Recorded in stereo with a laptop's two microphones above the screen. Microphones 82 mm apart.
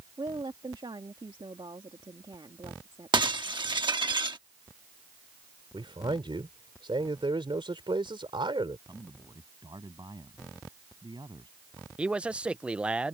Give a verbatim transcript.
Will left them shying a few snowballs at a tin can, the rest set. We find you saying that there is no such place as Ireland. Some of the boys darted by him. The others. He was a sickly lad,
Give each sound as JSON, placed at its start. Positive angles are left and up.
{"t": 0.2, "sound": "a woman speaking", "side_deg": -75}
{"t": 3.1, "sound": "breaking glass", "side_deg": -65}
{"t": 5.7, "sound": "a man speaking", "side_deg": -90}
{"t": 8.9, "sound": "a man speaking", "side_deg": -60}
{"t": 12.0, "sound": "a man speaking", "side_deg": -15}